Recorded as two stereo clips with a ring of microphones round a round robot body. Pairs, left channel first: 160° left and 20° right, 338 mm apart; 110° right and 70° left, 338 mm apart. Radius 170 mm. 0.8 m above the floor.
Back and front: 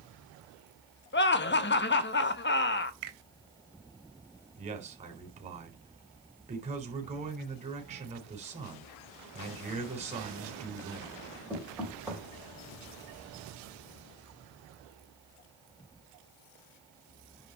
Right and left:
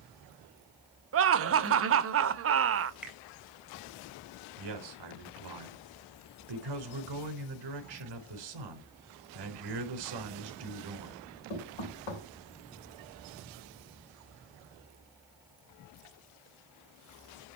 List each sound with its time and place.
1.1 s laughter: 105° left, 1.0 m
3.0 s a finger snap: 20° right, 3 m
4.6 s a man speaking: 50° left, 4 m
11.5 s knocking: 110° right, 3.5 m